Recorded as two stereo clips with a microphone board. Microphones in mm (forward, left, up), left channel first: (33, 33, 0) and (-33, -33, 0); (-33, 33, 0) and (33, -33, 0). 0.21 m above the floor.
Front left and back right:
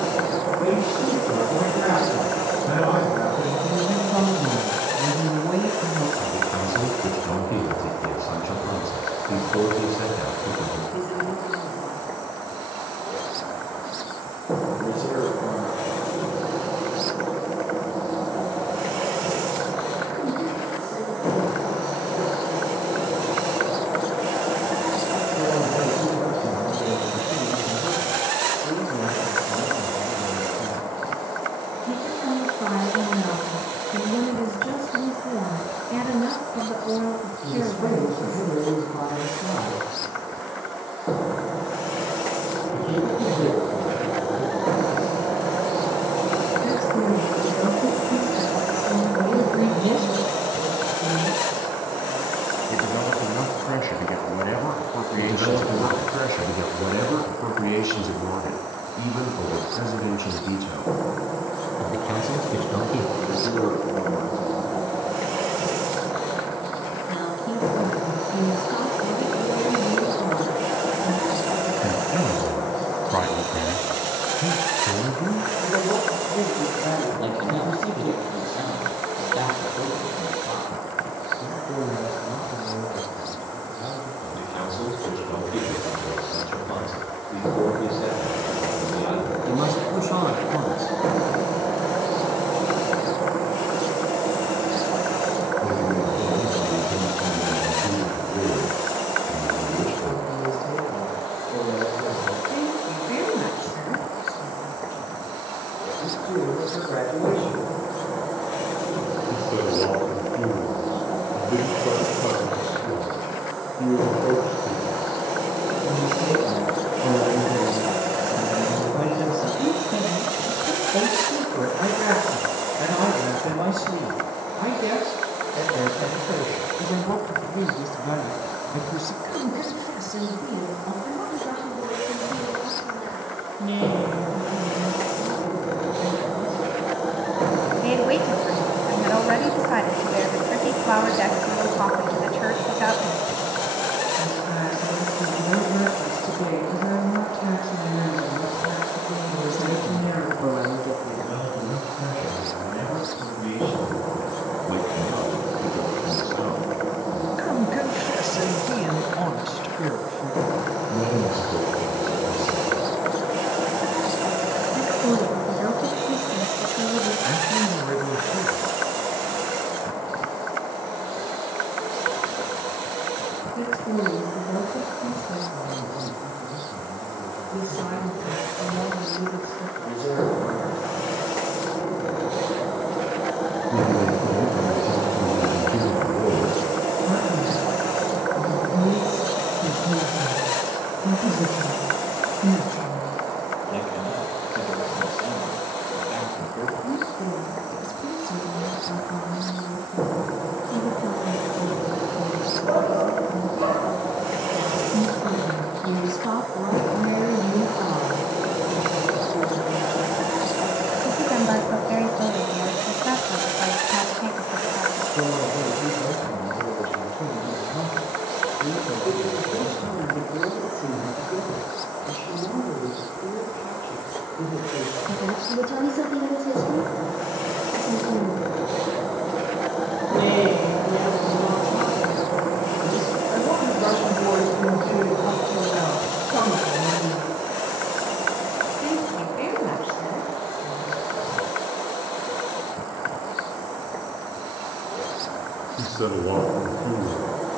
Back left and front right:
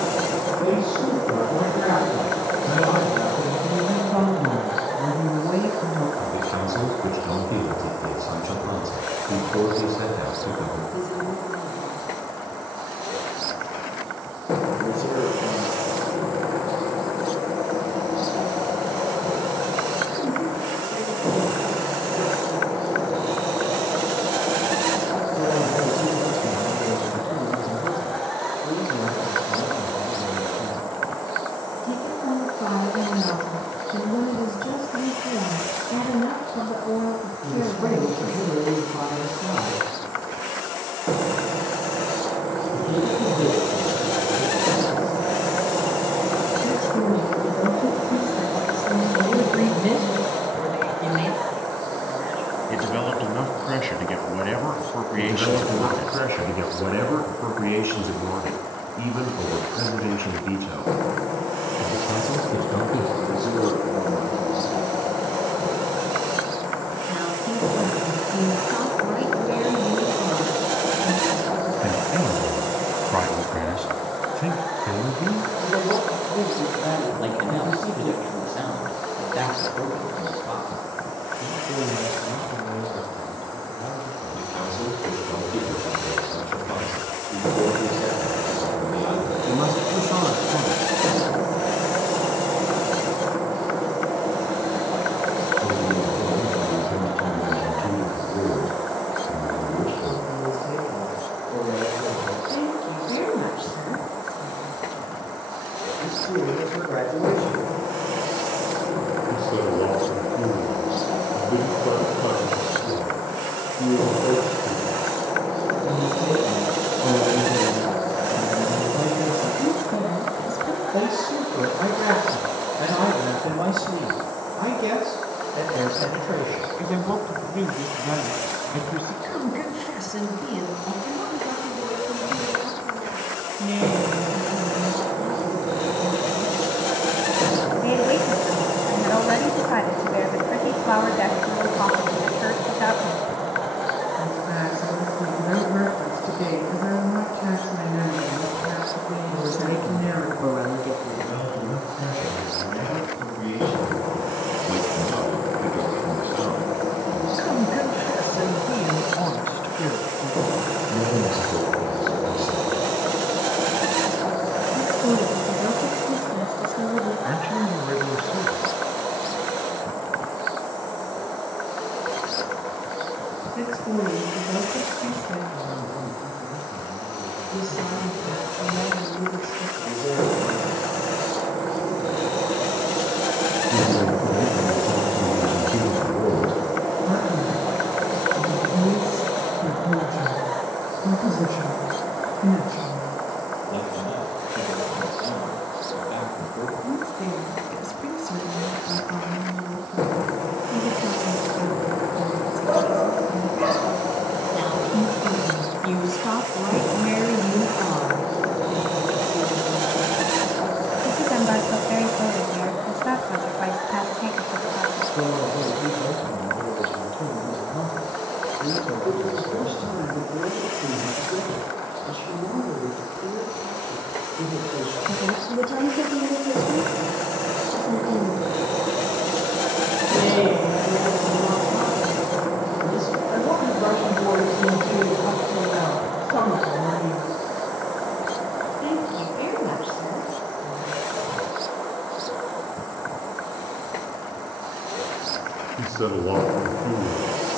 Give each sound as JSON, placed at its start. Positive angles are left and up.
{"t": 0.6, "sound": "a man speaking", "azimuth_deg": 105, "distance_m": 4.5}
{"t": 3.6, "sound": "a woman speaking", "azimuth_deg": -85, "distance_m": 1.2}
{"t": 6.2, "sound": "a man speaking", "azimuth_deg": -5, "distance_m": 2.5}
{"t": 10.9, "sound": "a man speaking", "azimuth_deg": 110, "distance_m": 3.0}
{"t": 14.8, "sound": "a man speaking", "azimuth_deg": 85, "distance_m": 5.5}
{"t": 20.1, "sound": "a woman speaking", "azimuth_deg": 75, "distance_m": 5.0}
{"t": 25.4, "sound": "a man speaking", "azimuth_deg": 100, "distance_m": 4.0}
{"t": 31.8, "sound": "a woman speaking", "azimuth_deg": 140, "distance_m": 3.0}
{"t": 37.4, "sound": "a man speaking", "azimuth_deg": 30, "distance_m": 2.0}
{"t": 42.7, "sound": "a man speaking", "azimuth_deg": 125, "distance_m": 6.0}
{"t": 46.6, "sound": "a woman speaking", "azimuth_deg": 100, "distance_m": 4.0}
{"t": 49.3, "sound": "a woman speaking", "azimuth_deg": -115, "distance_m": 3.5}
{"t": 52.7, "sound": "a man speaking", "azimuth_deg": 45, "distance_m": 1.4}
{"t": 55.2, "sound": "a man speaking", "azimuth_deg": -100, "distance_m": 2.0}
{"t": 61.8, "sound": "a man speaking", "azimuth_deg": 130, "distance_m": 1.4}
{"t": 63.1, "sound": "a man speaking", "azimuth_deg": -20, "distance_m": 3.0}
{"t": 67.1, "sound": "a woman speaking", "azimuth_deg": 25, "distance_m": 2.5}
{"t": 71.8, "sound": "a man speaking", "azimuth_deg": 25, "distance_m": 1.2}
{"t": 75.6, "sound": "a woman speaking", "azimuth_deg": 65, "distance_m": 6.5}
{"t": 77.2, "sound": "a man speaking", "azimuth_deg": -115, "distance_m": 3.0}
{"t": 81.4, "sound": "a man speaking", "azimuth_deg": 120, "distance_m": 3.0}
{"t": 84.2, "sound": "a man speaking", "azimuth_deg": 65, "distance_m": 7.0}
{"t": 89.5, "sound": "a man speaking", "azimuth_deg": -90, "distance_m": 2.0}
{"t": 95.6, "sound": "a man speaking", "azimuth_deg": 125, "distance_m": 4.5}
{"t": 100.2, "sound": "a man speaking", "azimuth_deg": 70, "distance_m": 3.5}
{"t": 102.5, "sound": "a woman speaking", "azimuth_deg": 105, "distance_m": 4.0}
{"t": 106.0, "sound": "a man speaking", "azimuth_deg": 80, "distance_m": 6.5}
{"t": 109.3, "sound": "a man speaking", "azimuth_deg": 100, "distance_m": 4.0}
{"t": 115.8, "sound": "a man speaking", "azimuth_deg": -70, "distance_m": 1.7}
{"t": 119.6, "sound": "a woman speaking", "azimuth_deg": 115, "distance_m": 1.4}
{"t": 120.9, "sound": "a man speaking", "azimuth_deg": -85, "distance_m": 4.0}
{"t": 126.8, "sound": "a woman speaking", "azimuth_deg": 20, "distance_m": 1.5}
{"t": 129.2, "sound": "a woman speaking", "azimuth_deg": -140, "distance_m": 1.8}
{"t": 131.0, "sound": "a woman speaking", "azimuth_deg": -40, "distance_m": 6.0}
{"t": 133.6, "sound": "a woman speaking", "azimuth_deg": -110, "distance_m": 5.5}
{"t": 137.8, "sound": "a woman speaking", "azimuth_deg": 140, "distance_m": 1.0}
{"t": 144.2, "sound": "a woman speaking", "azimuth_deg": 20, "distance_m": 3.5}
{"t": 149.3, "sound": "a man speaking", "azimuth_deg": -95, "distance_m": 1.8}
{"t": 151.0, "sound": "a man speaking", "azimuth_deg": 60, "distance_m": 8.0}
{"t": 154.7, "sound": "a man speaking", "azimuth_deg": -105, "distance_m": 1.6}
{"t": 157.4, "sound": "a woman speaking", "azimuth_deg": 135, "distance_m": 1.0}
{"t": 160.9, "sound": "a man speaking", "azimuth_deg": -40, "distance_m": 4.5}
{"t": 164.8, "sound": "a woman speaking", "azimuth_deg": -75, "distance_m": 2.0}
{"t": 167.2, "sound": "a man speaking", "azimuth_deg": 20, "distance_m": 1.0}
{"t": 173.6, "sound": "a woman speaking", "azimuth_deg": 45, "distance_m": 5.0}
{"t": 175.5, "sound": "a man speaking", "azimuth_deg": -125, "distance_m": 4.0}
{"t": 177.5, "sound": "a woman speaking", "azimuth_deg": 165, "distance_m": 2.5}
{"t": 179.8, "sound": "a man speaking", "azimuth_deg": 70, "distance_m": 6.5}
{"t": 183.7, "sound": "a man speaking", "azimuth_deg": 105, "distance_m": 4.0}
{"t": 187.0, "sound": "a man speaking", "azimuth_deg": -90, "distance_m": 3.0}
{"t": 193.7, "sound": "a man speaking", "azimuth_deg": 130, "distance_m": 3.5}
{"t": 196.8, "sound": "a woman speaking", "azimuth_deg": 40, "distance_m": 2.5}
{"t": 202.6, "sound": "a shout", "azimuth_deg": -115, "distance_m": 4.5}
{"t": 204.5, "sound": "a woman speaking", "azimuth_deg": -135, "distance_m": 1.9}
{"t": 211.1, "sound": "a woman speaking", "azimuth_deg": -130, "distance_m": 1.0}
{"t": 215.2, "sound": "a man speaking", "azimuth_deg": 110, "distance_m": 4.5}
{"t": 219.0, "sound": "a woman speaking", "azimuth_deg": -20, "distance_m": 5.0}
{"t": 225.1, "sound": "a woman speaking", "azimuth_deg": -75, "distance_m": 4.0}
{"t": 230.1, "sound": "a woman speaking", "azimuth_deg": 90, "distance_m": 7.0}
{"t": 233.3, "sound": "a woman speaking", "azimuth_deg": 80, "distance_m": 5.5}
{"t": 238.8, "sound": "a woman speaking", "azimuth_deg": 115, "distance_m": 4.0}
{"t": 245.8, "sound": "a man speaking", "azimuth_deg": -90, "distance_m": 2.0}